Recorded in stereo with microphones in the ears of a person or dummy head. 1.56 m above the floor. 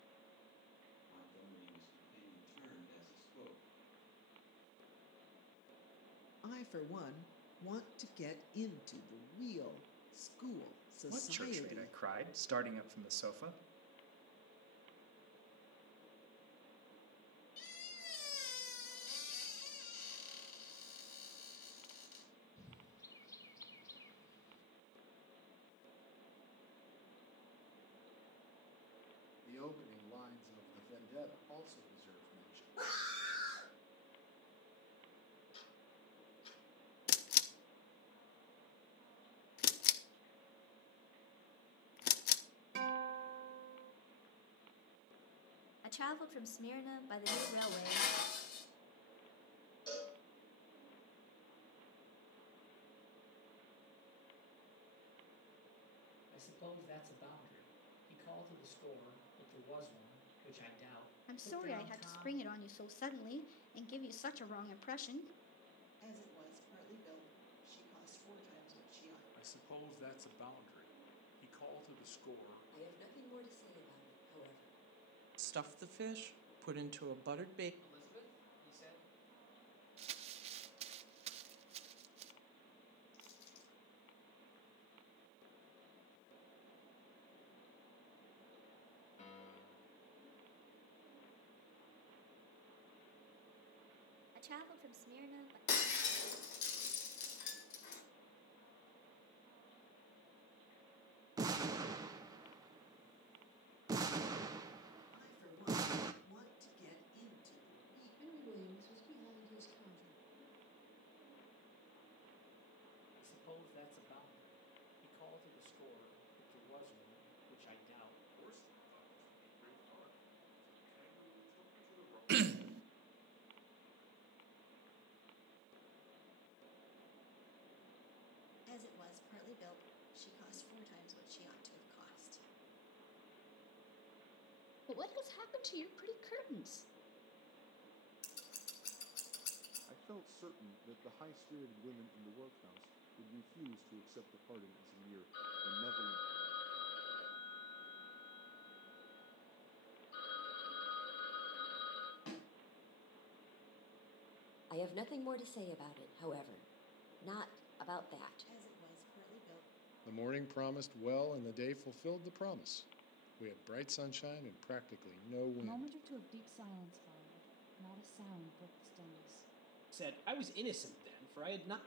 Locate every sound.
1.1 s a man speaking: 75° left (ahead or behind), 5.5 m; by 3.6 s 60° left (ahead or behind), 4.5 m
6.4 s a woman speaking: 70° left (ahead or behind), 0.9 m
11.1 s a man speaking: 80° right, 1.6 m
17.6 s a squeak: 55° left (ahead or behind), 3.5 m
22.6 s a bird: 25° left (ahead or behind), 1.3 m
29.4 s a man speaking: 5° left (ahead or behind), 2.5 m
32.8 s a scream: 45° left (ahead or behind), 4.5 m
35.5 s ticking: 40° left (ahead or behind), 4.5 m
37.1 s a camera shutter: 60° left (ahead or behind), 1.0 m
42.8 s a guitar: 60° right (ahead or behind), 3 m
45.8 s a woman speaking: 70° left (ahead or behind), 1.2 m
47.3 s dishes clattering: 60° left (ahead or behind), 2 m
49.9 s a cowbell: 20° left (ahead or behind), 7 m
56.3 s a man speaking: 55° left (ahead or behind), 9 m
61.3 s a woman speaking: 55° left (ahead or behind), 1.2 m
66.0 s a woman speaking: 10° left (ahead or behind), 7.5 m
69.3 s a man speaking: 85° left, 2 m
72.7 s a woman speaking: 70° left (ahead or behind), 6 m
75.4 s a woman speaking: 65° right (ahead or behind), 1.0 m
77.8 s a man speaking: 10° left (ahead or behind), 6 m
80.0 s crumpling: 35° right (ahead or behind), 1.2 m
83.1 s crushing: 60° left (ahead or behind), 8.5 m
89.2 s a piano: 35° left (ahead or behind), 1.8 m
94.3 s a woman speaking: 60° right (ahead or behind), 1.5 m
95.7 s breaking glass: 60° left (ahead or behind), 3 m
101.4 s an explosion: 25° right (ahead or behind), 1.2 m
105.1 s a woman speaking: 85° left, 9.5 m
108.2 s a woman speaking: 10° left (ahead or behind), 4.5 m
113.2 s a man speaking: 30° left (ahead or behind), 2.5 m
118.4 s a man speaking: 50° left (ahead or behind), 9 m
122.3 s throat clearing: 55° right (ahead or behind), 0.9 m
128.7 s a woman speaking: 70° left (ahead or behind), 3.5 m
134.9 s a woman speaking: 30° left (ahead or behind), 0.9 m
138.2 s scissors: 55° left (ahead or behind), 2.5 m
139.9 s a man speaking: 20° right (ahead or behind), 0.6 m
145.3 s a phone ringing: 70° left (ahead or behind), 8 m
152.3 s a snare drum: 80° left, 7.5 m
154.7 s a woman speaking: 20° left (ahead or behind), 1.3 m
158.5 s a woman speaking: 40° left (ahead or behind), 2.5 m
160.1 s a man speaking: 55° left (ahead or behind), 0.6 m
165.6 s a woman speaking: 5° right (ahead or behind), 0.9 m
169.9 s a man speaking: 15° right (ahead or behind), 1.2 m